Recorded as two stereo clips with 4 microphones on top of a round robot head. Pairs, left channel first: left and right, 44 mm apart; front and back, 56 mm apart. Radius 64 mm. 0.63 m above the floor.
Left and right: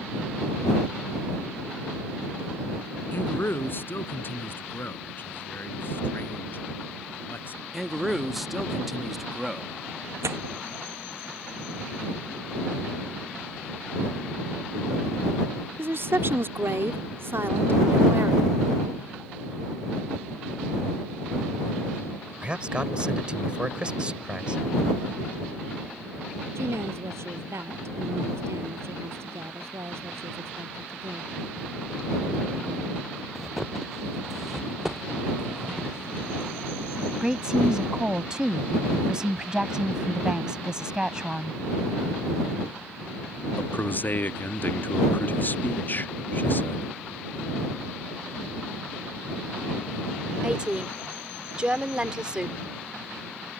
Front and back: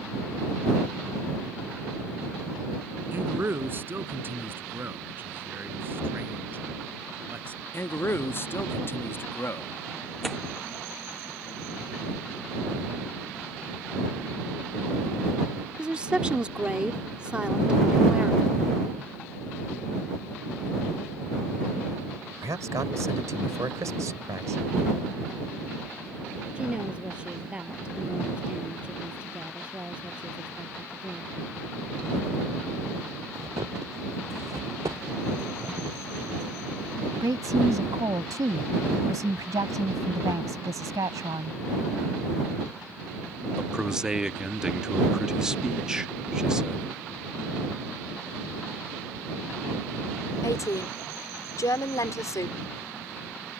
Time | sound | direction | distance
3.1 | a man speaking | 125° left | ?
7.7 | a man speaking | 5° right | ?
10.2 | tearing paper | 90° right | ?
15.8 | a woman speaking | 110° right | ?
22.4 | a man speaking | 155° right | ?
26.6 | a woman speaking | 110° right | ?
33.4 | footsteps | straight behind | ?
37.2 | a woman speaking | 165° right | ?
43.6 | a man speaking | 105° left | ?
50.4 | a woman speaking | 20° right | ?